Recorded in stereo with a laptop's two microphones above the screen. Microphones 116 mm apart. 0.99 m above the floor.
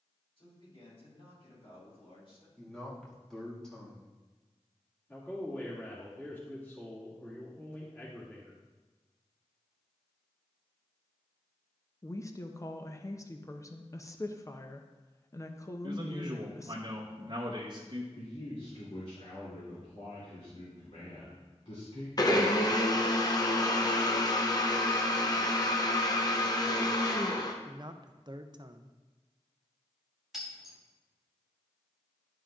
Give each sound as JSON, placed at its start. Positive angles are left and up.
{"t": 0.4, "sound": "a man speaking", "side_deg": 55, "distance_m": 4.0}
{"t": 2.6, "sound": "a man speaking", "side_deg": 5, "distance_m": 1.9}
{"t": 5.1, "sound": "a man speaking", "side_deg": 20, "distance_m": 2.0}
{"t": 12.0, "sound": "a woman speaking", "side_deg": 25, "distance_m": 0.7}
{"t": 15.8, "sound": "a man speaking", "side_deg": -40, "distance_m": 1.0}
{"t": 18.1, "sound": "a man speaking", "side_deg": 80, "distance_m": 2.5}
{"t": 22.2, "sound": "a blender", "side_deg": 35, "distance_m": 0.7}
{"t": 27.6, "sound": "a man speaking", "side_deg": -40, "distance_m": 0.5}
{"t": 30.3, "sound": "breaking glass", "side_deg": -5, "distance_m": 1.4}